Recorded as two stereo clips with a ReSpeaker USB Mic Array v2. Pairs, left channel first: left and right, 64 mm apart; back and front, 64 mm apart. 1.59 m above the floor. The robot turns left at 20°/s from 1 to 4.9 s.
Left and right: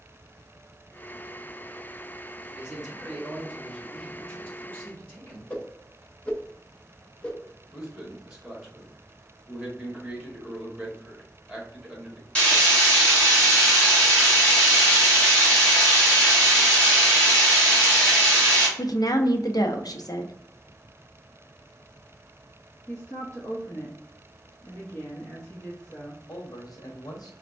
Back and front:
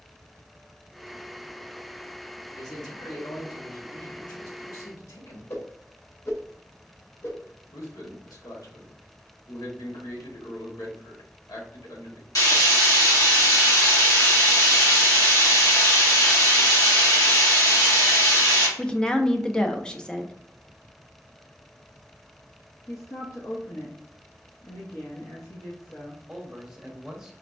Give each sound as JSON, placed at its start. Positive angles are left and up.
{"t": 2.5, "sound": "a man speaking", "azimuth_deg": -160, "distance_m": 1.9}
{"t": 5.5, "sound": "a whoosh", "azimuth_deg": 150, "distance_m": 0.7}
{"t": 7.7, "sound": "a man speaking", "azimuth_deg": -175, "distance_m": 1.5}
{"t": 12.3, "sound": "frying", "azimuth_deg": 160, "distance_m": 1.4}
{"t": 18.8, "sound": "a woman speaking", "azimuth_deg": 100, "distance_m": 0.5}
{"t": 22.9, "sound": "a woman speaking", "azimuth_deg": 145, "distance_m": 0.9}
{"t": 26.3, "sound": "a man speaking", "azimuth_deg": 80, "distance_m": 0.9}